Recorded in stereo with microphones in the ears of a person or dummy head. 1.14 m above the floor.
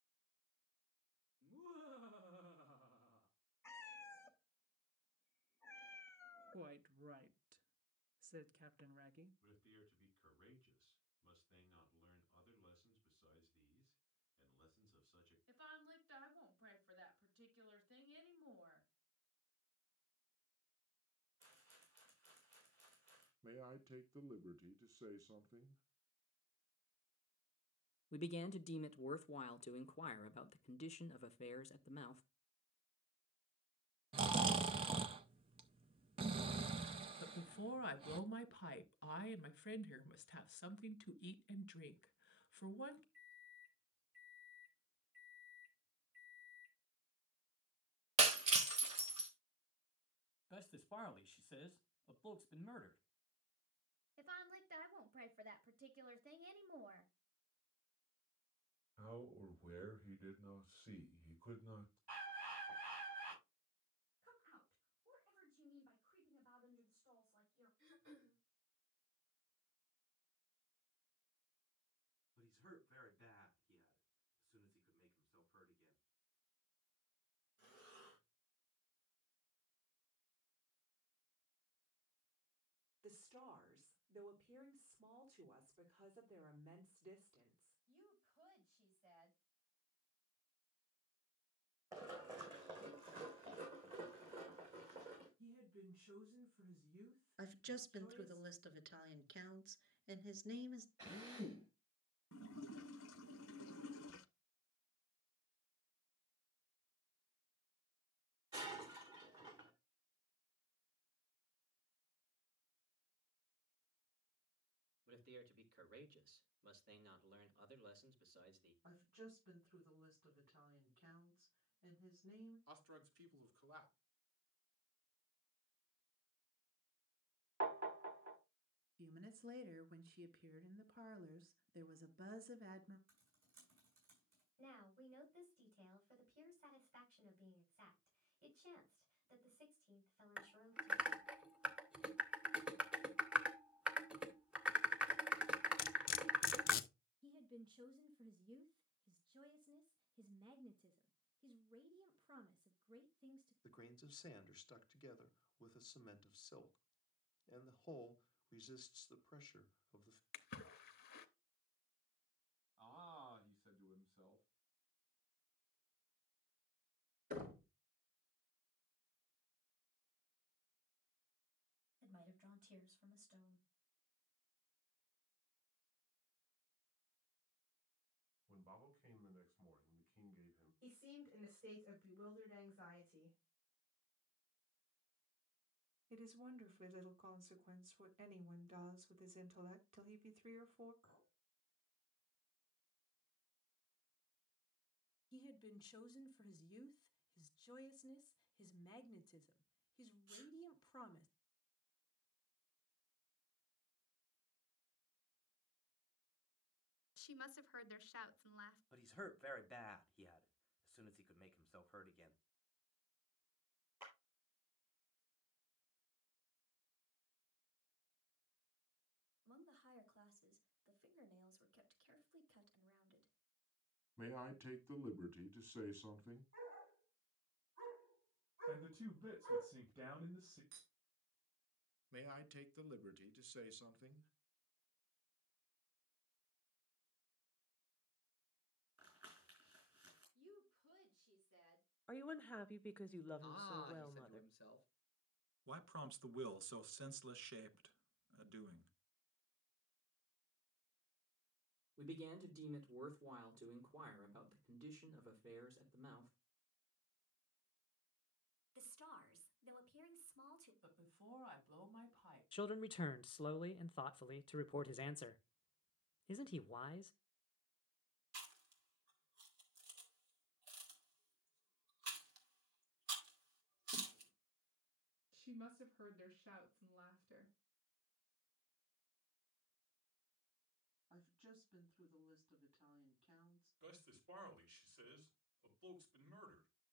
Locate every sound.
1.4 s laughter: 70° right (ahead or behind), 1.8 m
3.6 s a cat meowing: 15° left (ahead or behind), 0.6 m
6.5 s a woman speaking: 40° right (ahead or behind), 0.8 m
9.4 s a man speaking: 70° right (ahead or behind), 8 m
15.5 s a woman speaking: 70° right (ahead or behind), 5 m
21.4 s a rattle: 45° right (ahead or behind), 4.5 m
23.4 s a man speaking: 20° right (ahead or behind), 0.6 m
28.1 s a man speaking: 30° left (ahead or behind), 0.6 m
34.1 s snoring: 25° right (ahead or behind), 0.5 m
37.2 s a woman speaking: 55° left (ahead or behind), 0.8 m
43.1 s a microwave: 55° right (ahead or behind), 2.5 m
48.2 s breaking glass: 35° right (ahead or behind), 1.2 m
50.5 s a man speaking: centre (ahead or behind), 1.3 m
54.2 s a woman speaking: 40° right (ahead or behind), 1.1 m
59.0 s a man speaking: 35° right (ahead or behind), 4 m
62.1 s a scream: 45° right (ahead or behind), 6.5 m
64.2 s a woman speaking: 45° right (ahead or behind), 5 m
67.8 s throat clearing: 55° right (ahead or behind), 6.5 m
72.4 s a man speaking: 60° right (ahead or behind), 9 m
77.6 s breathing: 55° right (ahead or behind), 9 m
83.0 s a woman speaking: 40° right (ahead or behind), 2.5 m
87.9 s a woman speaking: 35° right (ahead or behind), 7 m
91.9 s running footsteps: 20° right (ahead or behind), 2.5 m; by 95.3 s 35° right (ahead or behind), 4 m
95.4 s a woman speaking: 65° right (ahead or behind), 5.5 m
97.4 s a woman speaking: 50° right (ahead or behind), 1.3 m
101.0 s a drill: 20° right (ahead or behind), 6 m
102.3 s a splash: 65° left (ahead or behind), 0.5 m
108.5 s breaking glass: 25° right (ahead or behind), 1.6 m
115.1 s a man speaking: 50° right (ahead or behind), 1.9 m
118.8 s a woman speaking: 40° right (ahead or behind), 7.5 m
122.7 s a man speaking: 80° right, 2 m
127.6 s tapping: 55° right (ahead or behind), 1.3 m
129.0 s a woman speaking: 45° right (ahead or behind), 0.9 m
133.1 s typing on a keyboard: 45° right (ahead or behind), 6 m
134.6 s a woman speaking: 40° right (ahead or behind), 7.5 m
140.4 s typing on a keyboard: 10° right (ahead or behind), 0.8 m
145.8 s cutlery clinking: 50° left (ahead or behind), 0.5 m
147.2 s a woman speaking: 25° right (ahead or behind), 1.1 m
153.6 s a man speaking: 25° left (ahead or behind), 1.4 m
160.3 s a splash: 55° left (ahead or behind), 0.8 m
162.8 s a man speaking: 30° right (ahead or behind), 5.5 m
167.3 s knocking: 45° right (ahead or behind), 2 m
172.0 s a woman speaking: 40° right (ahead or behind), 8 m
178.5 s a man speaking: 35° right (ahead or behind), 5.5 m
180.8 s a woman speaking: 45° right (ahead or behind), 5 m
186.1 s a woman speaking: 30° right (ahead or behind), 1.6 m
191.0 s a clink: 65° right (ahead or behind), 8 m
195.3 s a woman speaking: 20° left (ahead or behind), 1.4 m
200.3 s a sneeze: 55° right (ahead or behind), 2 m
207.2 s a woman speaking: 80° left, 0.6 m
208.9 s a man speaking: 5° left (ahead or behind), 1.2 m
214.0 s a clap: 15° right (ahead or behind), 3.5 m
219.4 s a woman speaking: 75° right (ahead or behind), 3 m
224.2 s a man speaking: 10° right (ahead or behind), 1.9 m
226.5 s a dog barking: 65° right (ahead or behind), 4.5 m
228.7 s a man speaking: 20° right (ahead or behind), 6 m
230.7 s a clink: 65° right (ahead or behind), 2 m
232.1 s a man speaking: 60° right (ahead or behind), 0.9 m
239.0 s crumpling: 20° right (ahead or behind), 4.5 m
240.3 s a woman speaking: 75° right (ahead or behind), 2 m
242.1 s a woman speaking: 10° left (ahead or behind), 0.8 m
243.4 s a man speaking: 55° left (ahead or behind), 0.8 m
245.7 s a man speaking: 60° right (ahead or behind), 0.8 m
252.0 s a man speaking: 40° right (ahead or behind), 2.5 m
258.8 s a woman speaking: 75° right (ahead or behind), 2.5 m
260.8 s a woman speaking: 70° right (ahead or behind), 5 m
262.5 s a man speaking: 25° left (ahead or behind), 0.6 m
268.3 s chewing: 55° right (ahead or behind), 2.5 m
275.3 s a woman speaking: 70° right (ahead or behind), 1.7 m
281.1 s a woman speaking: 30° right (ahead or behind), 8 m
283.8 s a man speaking: 60° right (ahead or behind), 4 m